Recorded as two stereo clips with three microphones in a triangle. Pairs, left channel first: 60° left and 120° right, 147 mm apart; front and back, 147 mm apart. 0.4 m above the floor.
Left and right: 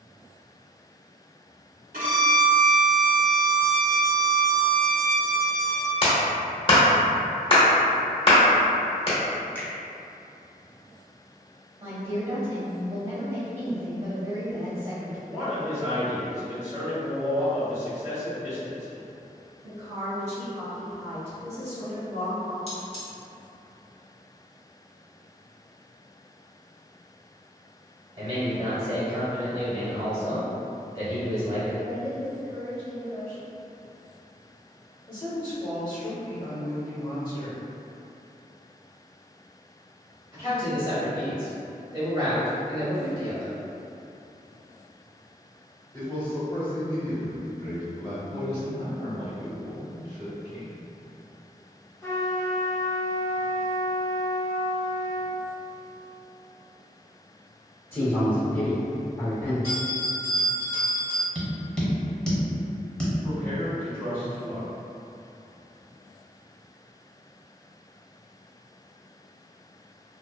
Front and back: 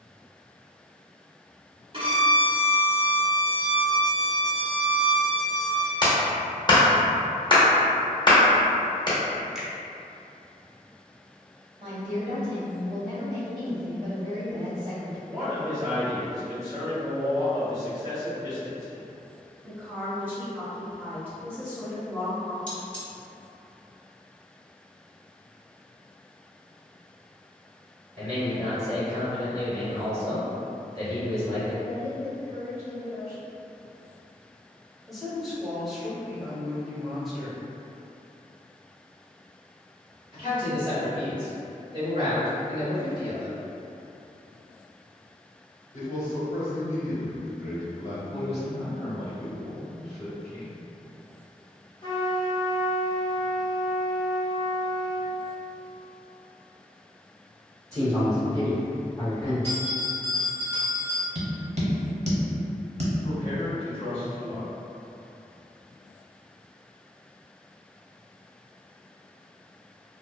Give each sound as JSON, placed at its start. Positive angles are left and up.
{"t": 1.9, "sound": "a violin", "azimuth_deg": -130, "distance_m": 1.1}
{"t": 6.0, "sound": "a clap", "azimuth_deg": 40, "distance_m": 0.8}
{"t": 9.6, "sound": "a finger snap", "azimuth_deg": 100, "distance_m": 0.5}
{"t": 11.8, "sound": "a woman speaking", "azimuth_deg": -140, "distance_m": 1.6}
{"t": 15.3, "sound": "a man speaking", "azimuth_deg": -145, "distance_m": 1.3}
{"t": 19.6, "sound": "a woman speaking", "azimuth_deg": -110, "distance_m": 1.5}
{"t": 22.7, "sound": "cutlery clinking", "azimuth_deg": -80, "distance_m": 1.0}
{"t": 28.2, "sound": "a man speaking", "azimuth_deg": -150, "distance_m": 1.4}
{"t": 31.8, "sound": "a woman speaking", "azimuth_deg": -115, "distance_m": 1.4}
{"t": 35.1, "sound": "a man speaking", "azimuth_deg": 90, "distance_m": 1.0}
{"t": 40.3, "sound": "a man speaking", "azimuth_deg": -150, "distance_m": 1.5}
{"t": 45.9, "sound": "a man speaking", "azimuth_deg": -5, "distance_m": 1.2}
{"t": 48.3, "sound": "a man speaking", "azimuth_deg": -90, "distance_m": 1.9}
{"t": 52.0, "sound": "a trumpet", "azimuth_deg": 5, "distance_m": 0.6}
{"t": 57.9, "sound": "a man speaking", "azimuth_deg": 5, "distance_m": 1.2}
{"t": 59.6, "sound": "a bell", "azimuth_deg": -150, "distance_m": 1.8}
{"t": 61.4, "sound": "tapping", "azimuth_deg": 145, "distance_m": 0.6}
{"t": 63.2, "sound": "a man speaking", "azimuth_deg": -10, "distance_m": 1.7}